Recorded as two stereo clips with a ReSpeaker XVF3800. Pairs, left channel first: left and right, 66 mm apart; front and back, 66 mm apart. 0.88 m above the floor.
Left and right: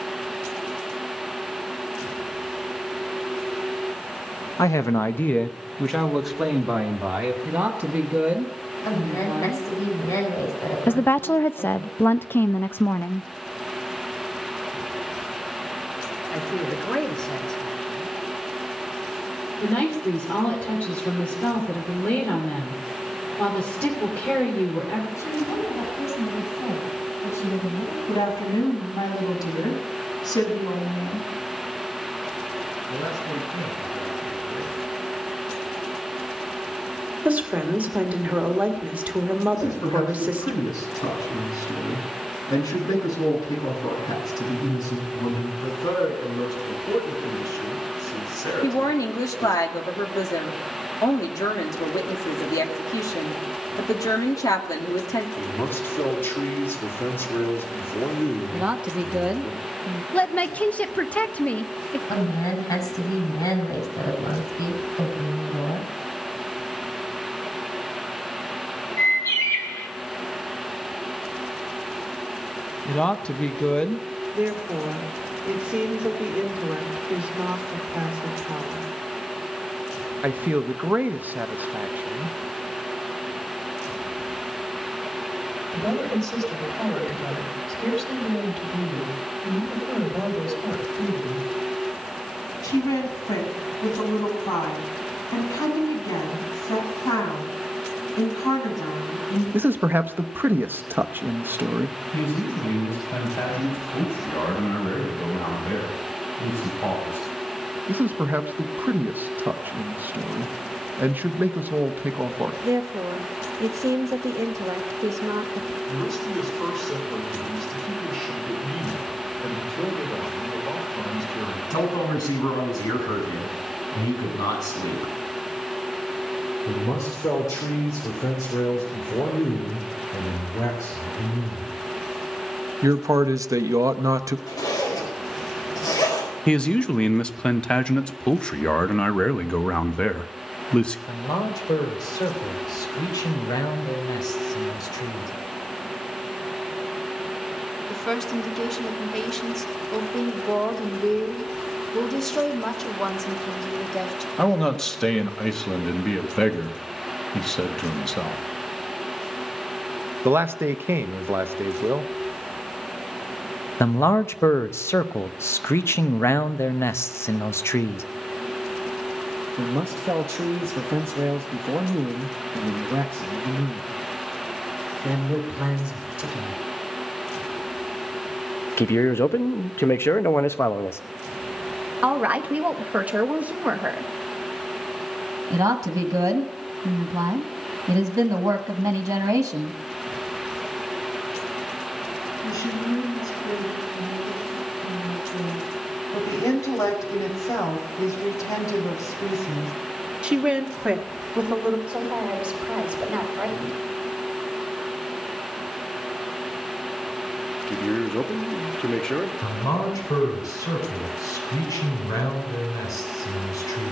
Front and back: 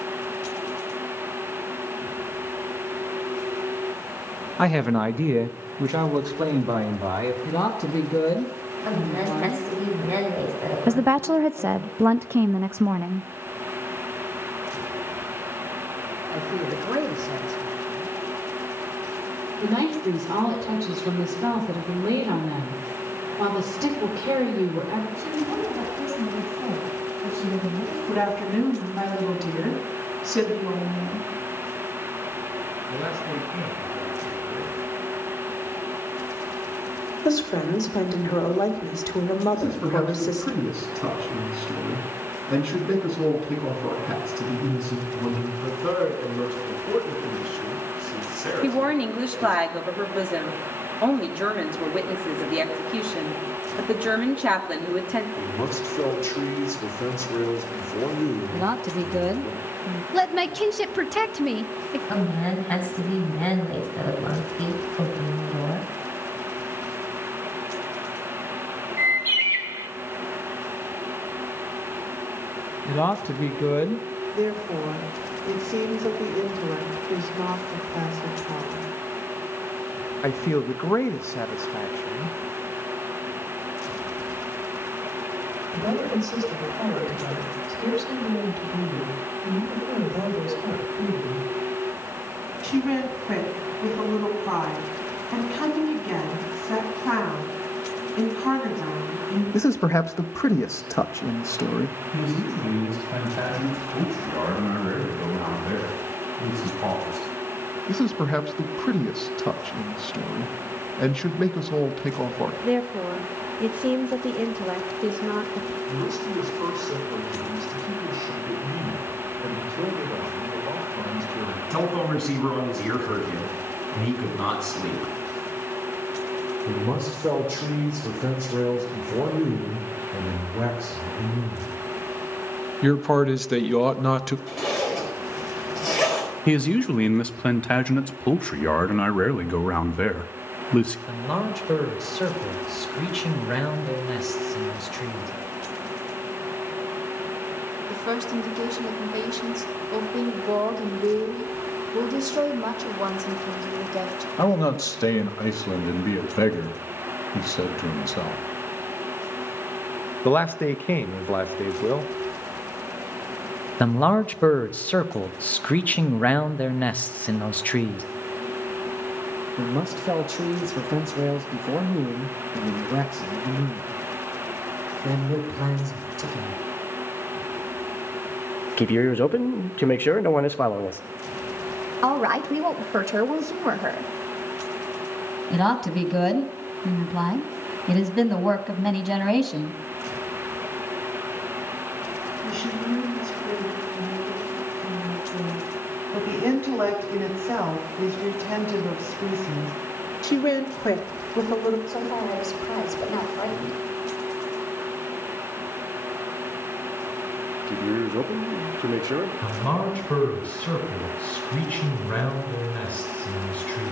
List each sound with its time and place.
4.6 s a man speaking: 80° left, 0.8 m; by 7.3 s 165° right, 2 m
7.4 s a woman speaking: 35° right, 1.8 m
8.8 s a woman speaking: 125° left, 4.5 m
10.9 s a woman speaking: 140° left, 0.5 m
16.3 s a man speaking: 170° left, 2 m
19.6 s a woman speaking: 150° left, 3 m
25.2 s a woman speaking: 135° left, 6 m
28.1 s a woman speaking: 90° left, 6 m
32.9 s a man speaking: 80° left, 9 m
37.2 s a woman speaking: 20° right, 1.9 m
39.5 s a man speaking: 100° left, 9 m
45.6 s a man speaking: 105° left, 6.5 m
48.6 s a woman speaking: 115° left, 1.9 m
55.4 s a man speaking: 40° left, 2.5 m
58.5 s a woman speaking: 155° right, 0.7 m
60.1 s a woman speaking: 85° left, 0.5 m
62.1 s a woman speaking: 70° left, 4.5 m
69.0 s a bird: 130° left, 3.5 m
72.8 s a woman speaking: 25° left, 0.8 m
74.3 s a woman speaking: 160° right, 2 m
80.2 s a man speaking: 30° right, 0.7 m
85.7 s a woman speaking: straight behind, 4 m
92.6 s a woman speaking: 100° left, 7.5 m
99.5 s a man speaking: 35° right, 0.8 m
102.1 s a man speaking: 135° left, 4.5 m
107.9 s a man speaking: 70° right, 0.8 m
112.6 s a woman speaking: 110° right, 1.2 m
115.9 s a man speaking: 175° left, 2.5 m
121.7 s a man speaking: 85° left, 8.5 m
126.7 s a man speaking: 120° left, 3 m
132.8 s a man speaking: 90° right, 0.7 m
134.5 s a zipper: 90° left, 4.5 m
136.5 s a man speaking: 40° left, 0.7 m
141.1 s a man speaking: 85° left, 2.5 m
147.9 s a woman speaking: 175° left, 1.5 m
154.4 s a man speaking: 10° left, 1.3 m
160.2 s a man speaking: 50° right, 0.6 m
163.8 s a man speaking: 55° left, 0.7 m
169.6 s a man speaking: 135° right, 0.9 m
175.0 s a man speaking: 160° right, 2.5 m
178.8 s a man speaking: 50° left, 0.6 m
182.0 s a woman speaking: 150° right, 1.0 m
185.5 s a woman speaking: 90° right, 1.4 m
192.4 s a woman speaking: 85° left, 9.5 m
196.1 s a woman speaking: 125° left, 4.5 m
200.2 s a woman speaking: 15° right, 1.5 m
201.9 s a woman speaking: 20° right, 2 m
207.7 s a man speaking: 175° left, 1.1 m
209.4 s a man speaking: 70° left, 4.5 m